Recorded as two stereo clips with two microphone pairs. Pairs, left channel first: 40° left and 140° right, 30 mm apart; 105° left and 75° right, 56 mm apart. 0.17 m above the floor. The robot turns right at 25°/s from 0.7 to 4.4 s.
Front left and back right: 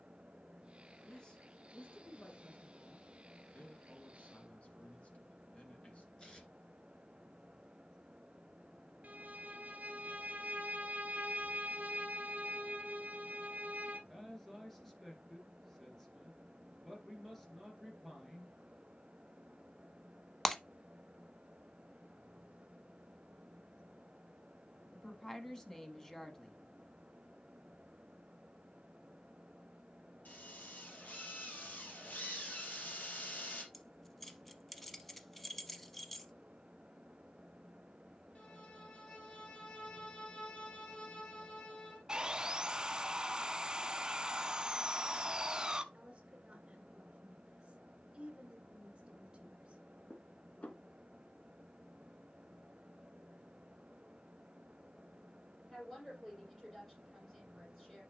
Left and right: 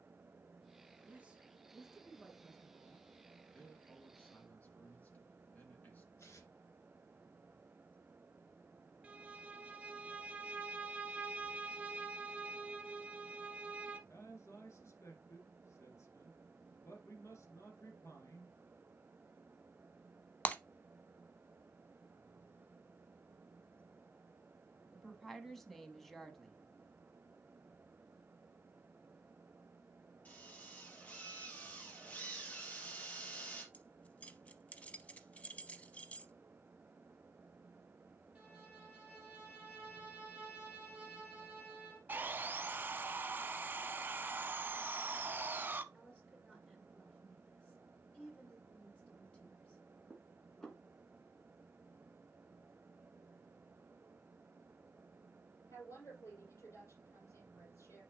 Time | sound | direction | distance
1.1 | a man speaking | 20° right | 2.5 m
3.5 | a man speaking | 30° left | 2.5 m
6.2 | tearing paper | 95° left | 2.5 m
9.0 | a violin | 140° right | 1.2 m
14.1 | a man speaking | 120° left | 2.5 m
20.4 | breaking glass | 105° left | 0.7 m
24.9 | a woman speaking | 30° left | 1.1 m
30.2 | a drill | 45° left | 3 m
33.7 | keys jangling | 105° left | 0.7 m
38.4 | a violin | 5° right | 3 m
42.1 | sawing | 85° right | 0.6 m
45.9 | a woman speaking | 170° left | 2.5 m
50.1 | dishes clattering | 30° left | 1.1 m
55.7 | a woman speaking | 120° left | 4.5 m